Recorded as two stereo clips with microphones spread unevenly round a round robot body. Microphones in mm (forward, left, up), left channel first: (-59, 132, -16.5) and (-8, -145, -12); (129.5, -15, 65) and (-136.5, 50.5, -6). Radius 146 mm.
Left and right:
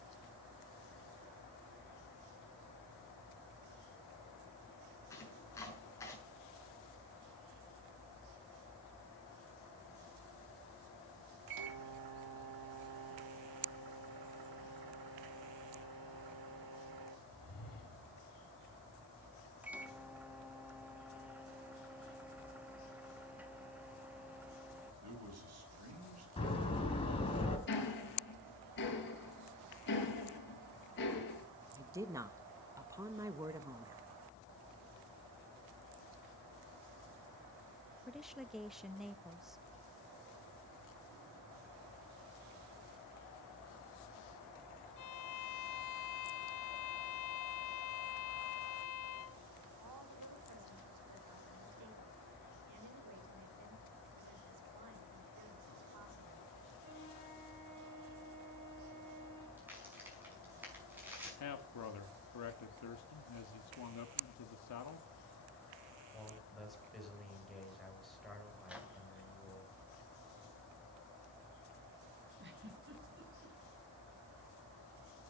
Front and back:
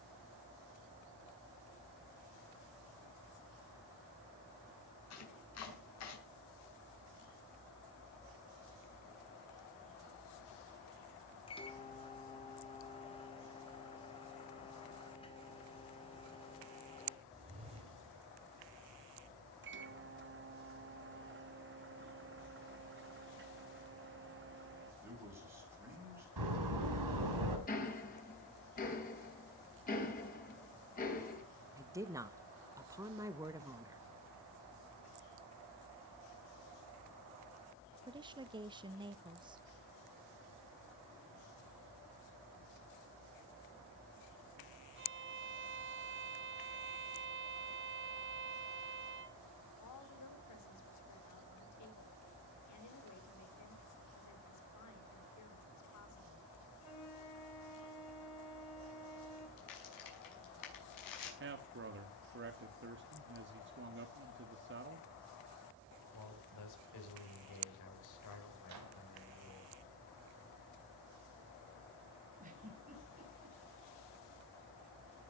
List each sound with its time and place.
5.1 s chopping: 20° left, 5.5 m
11.5 s a microwave: 90° right, 1.7 m
17.3 s a whoosh: 105° left, 3 m
19.6 s a microwave: 165° right, 1.3 m
25.0 s a man speaking: 115° right, 6.5 m
26.4 s a door slam: 175° left, 6.5 m
27.7 s ticking: 45° left, 4.5 m
31.8 s a woman speaking: 150° right, 0.9 m
38.1 s a woman speaking: 170° right, 0.5 m
45.0 s a violin: 125° left, 1.5 m
49.8 s a woman speaking: 50° right, 2.5 m
56.8 s a flute: 15° right, 8.5 m
59.6 s a crack: 5° left, 6 m
61.4 s a man speaking: 125° left, 1.2 m
66.1 s a man speaking: 10° left, 4.5 m
68.7 s a microwave: 165° right, 4.5 m
72.4 s a giggle: 130° right, 4.5 m